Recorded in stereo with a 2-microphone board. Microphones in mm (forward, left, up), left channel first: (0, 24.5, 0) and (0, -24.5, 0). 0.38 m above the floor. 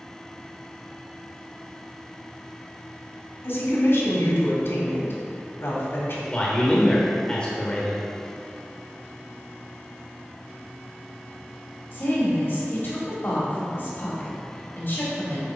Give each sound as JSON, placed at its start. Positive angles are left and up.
{"t": 3.4, "sound": "a woman speaking", "side_deg": 55, "distance_m": 1.9}
{"t": 6.3, "sound": "a man speaking", "side_deg": 20, "distance_m": 1.1}
{"t": 11.9, "sound": "a woman speaking", "side_deg": 50, "distance_m": 1.7}